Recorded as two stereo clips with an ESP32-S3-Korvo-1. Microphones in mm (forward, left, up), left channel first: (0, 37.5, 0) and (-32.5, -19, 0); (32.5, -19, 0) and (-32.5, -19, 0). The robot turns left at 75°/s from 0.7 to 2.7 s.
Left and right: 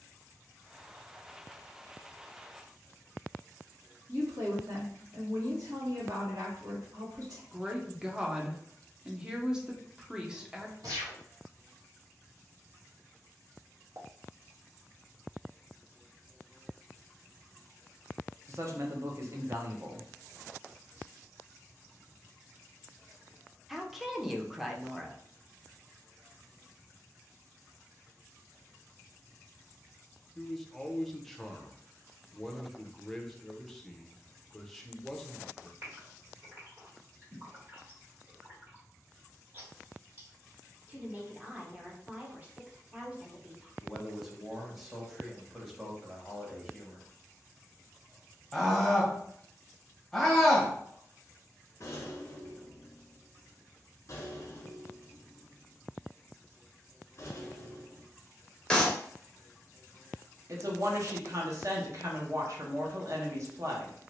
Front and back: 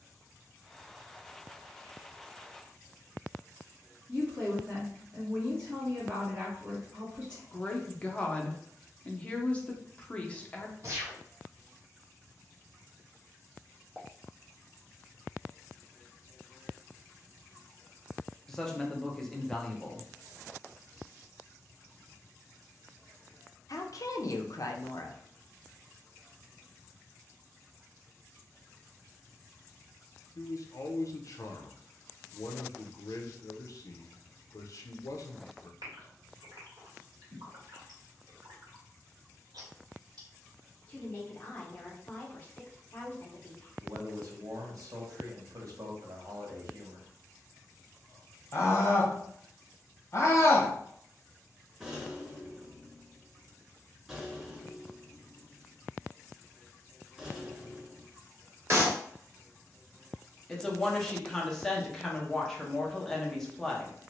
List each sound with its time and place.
4.1 s a woman speaking: 115° right, 1.2 m
7.5 s a woman speaking: 50° right, 0.6 m
10.8 s a gunshot: 135° right, 1.2 m
13.9 s a pop: 95° right, 0.6 m
18.5 s a man speaking: 80° right, 0.7 m
23.7 s a woman speaking: 35° right, 0.5 m
30.4 s a man speaking: 25° right, 0.5 m
35.8 s a gasp: 170° right, 1.4 m
40.9 s a woman speaking: 55° right, 0.9 m
43.8 s a man speaking: 155° left, 1.0 m
48.5 s a scream: 25° right, 0.9 m
51.8 s a rattle: 100° left, 0.8 m
58.7 s a clap: 140° left, 0.8 m
60.5 s a woman speaking: 80° right, 0.9 m